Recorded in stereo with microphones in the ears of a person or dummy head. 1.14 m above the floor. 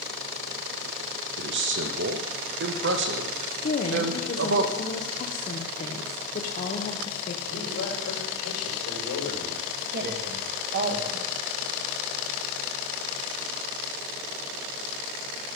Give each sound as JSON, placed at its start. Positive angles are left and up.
{"t": 1.4, "sound": "a man speaking", "side_deg": -60, "distance_m": 0.9}
{"t": 3.6, "sound": "a woman speaking", "side_deg": 40, "distance_m": 0.7}
{"t": 7.5, "sound": "a man speaking", "side_deg": 75, "distance_m": 4.0}
{"t": 9.9, "sound": "a woman speaking", "side_deg": -50, "distance_m": 1.3}